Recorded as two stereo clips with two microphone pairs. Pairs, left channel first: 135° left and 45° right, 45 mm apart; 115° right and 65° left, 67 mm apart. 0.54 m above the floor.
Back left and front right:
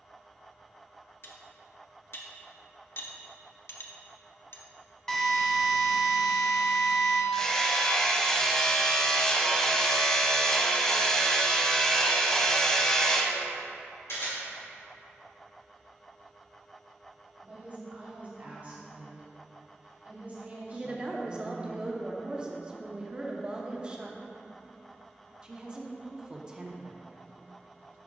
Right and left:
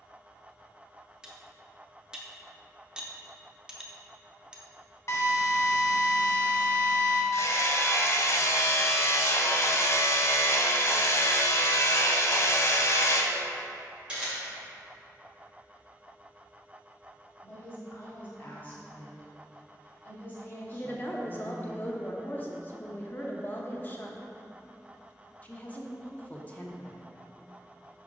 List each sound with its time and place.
1.2 s cutlery clinking: 140° left, 0.6 m
5.1 s a drill: 150° right, 0.7 m
7.3 s hammering: 150° right, 0.6 m
14.1 s a camera shutter: 140° left, 2 m
17.4 s a woman speaking: 75° right, 1.6 m
20.7 s a woman speaking: 95° right, 0.7 m
25.4 s a woman speaking: 90° right, 0.7 m